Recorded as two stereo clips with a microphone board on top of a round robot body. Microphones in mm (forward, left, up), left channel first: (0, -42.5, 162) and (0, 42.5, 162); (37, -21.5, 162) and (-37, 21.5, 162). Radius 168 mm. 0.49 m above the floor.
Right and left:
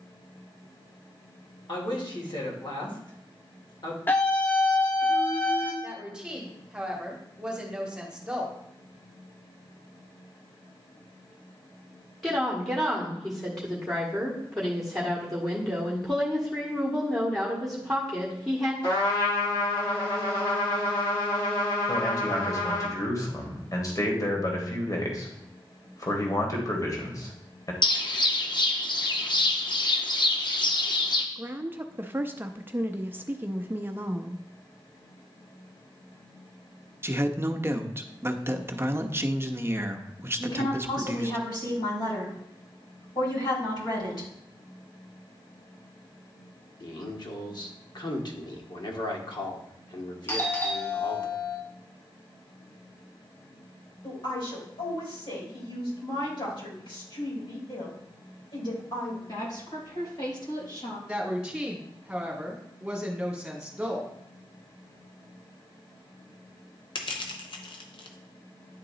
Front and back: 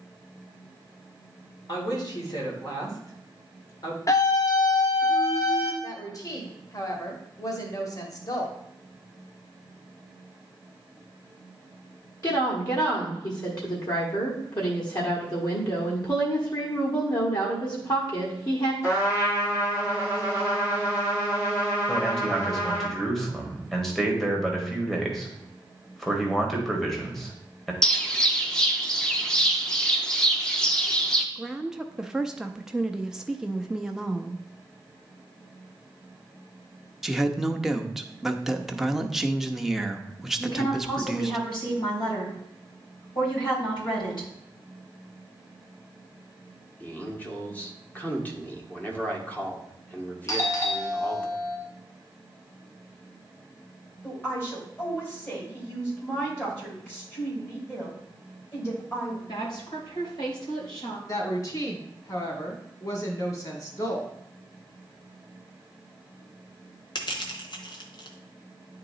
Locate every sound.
1.7 s a man speaking: 65° right, 2.5 m
4.1 s a scream: 35° right, 0.9 m
5.8 s a woman speaking: 10° left, 1.6 m
12.2 s a woman speaking: straight ahead, 1.5 m
18.8 s a trumpet: 80° right, 2.5 m
21.9 s a man speaking: 115° right, 1.7 m
27.8 s a bird: 110° right, 1.0 m
31.4 s a woman speaking: 75° left, 0.7 m
37.0 s a man speaking: 65° left, 0.9 m
40.4 s a woman speaking: 55° right, 4 m
46.8 s a man speaking: 100° right, 1.6 m
50.3 s a doorbell: 45° right, 1.6 m
54.0 s a woman speaking: 90° right, 4 m
59.3 s a woman speaking: 55° right, 3 m
61.1 s a woman speaking: 10° left, 2 m
67.0 s crushing: 65° right, 0.8 m